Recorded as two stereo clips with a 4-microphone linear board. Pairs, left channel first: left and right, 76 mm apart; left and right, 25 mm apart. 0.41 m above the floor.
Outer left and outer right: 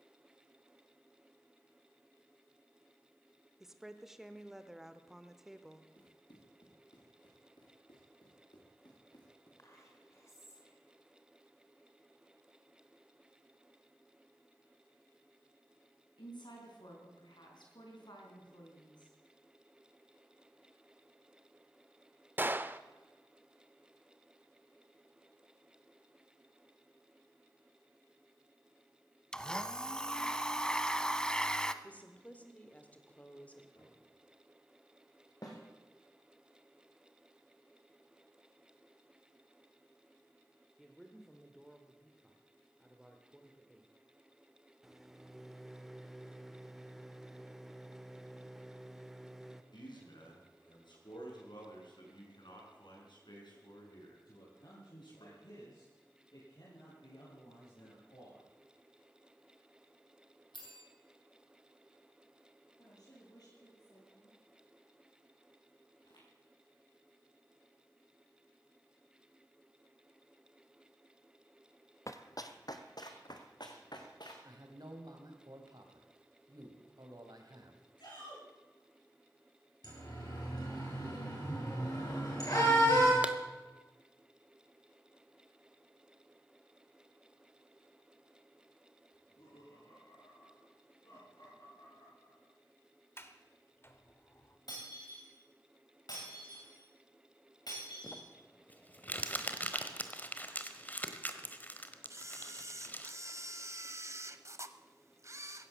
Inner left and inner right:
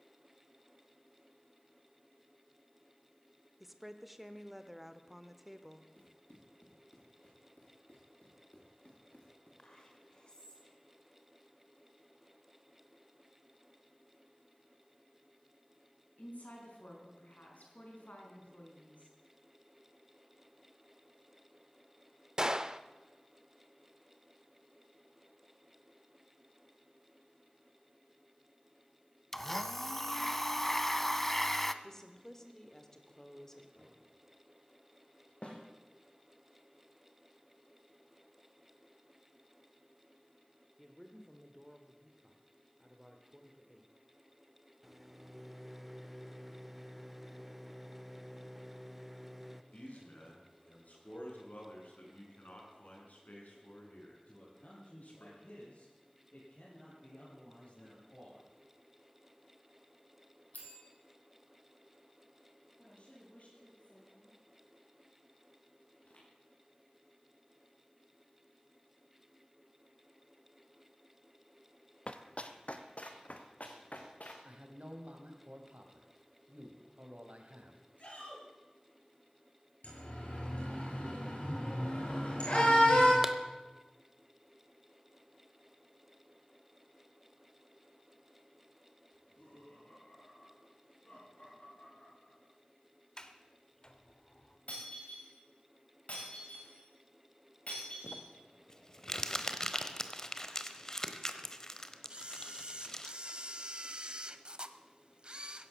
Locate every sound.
3.6 s a woman speaking: 5° right (ahead or behind), 0.8 m
6.0 s running footsteps: 70° left (ahead or behind), 4 m; by 9.5 s 60° left (ahead or behind), 4 m
9.6 s whispering: 40° left (ahead or behind), 1.9 m
16.2 s a woman speaking: 75° left (ahead or behind), 4.5 m
22.4 s a gunshot: 25° right (ahead or behind), 0.5 m
29.3 s a blender: 10° left (ahead or behind), 0.6 m
31.8 s a woman speaking: 20° left (ahead or behind), 1.4 m
33.8 s a cupboard door: 50° left (ahead or behind), 8 m
35.4 s a snare drum: 55° left (ahead or behind), 3 m
40.8 s a man speaking: 5° right (ahead or behind), 1.3 m
44.8 s a microwave: 5° right (ahead or behind), 0.7 m
49.7 s a man speaking: 75° left (ahead or behind), 5 m
54.2 s a man speaking: 75° left (ahead or behind), 8.5 m
60.5 s a bell: 90° left, 4 m
62.8 s a woman speaking: 60° left (ahead or behind), 8.5 m
66.0 s footsteps: 70° left (ahead or behind), 6 m
72.1 s running footsteps: 45° left (ahead or behind), 0.7 m; by 74.3 s 70° left (ahead or behind), 2.5 m
74.5 s a man speaking: 60° right (ahead or behind), 2 m
78.0 s a shout: 75° left (ahead or behind), 7.5 m
79.8 s a siren: 70° left (ahead or behind), 7 m; by 83.1 s 50° left (ahead or behind), 5 m
83.2 s a clap: 15° right (ahead or behind), 0.8 m
89.1 s laughter: 80° left, 9.5 m
93.2 s a sliding door: 30° left (ahead or behind), 1.0 m
94.7 s breaking glass: 60° left (ahead or behind), 9.5 m
98.0 s crumpling: 20° left (ahead or behind), 1.0 m
102.1 s a camera shutter: 40° right (ahead or behind), 0.7 m